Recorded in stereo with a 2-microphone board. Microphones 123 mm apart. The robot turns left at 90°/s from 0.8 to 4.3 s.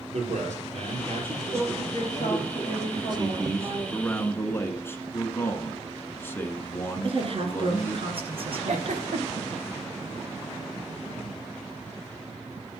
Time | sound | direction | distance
0.1 | a man speaking | 85° right | 4 m
1.5 | a woman speaking | 175° left | 5.5 m
3.0 | a man speaking | 90° right | 1.7 m
7.0 | a woman speaking | 50° right (ahead or behind) | 2.5 m
8.7 | a giggle | 80° right | 2.0 m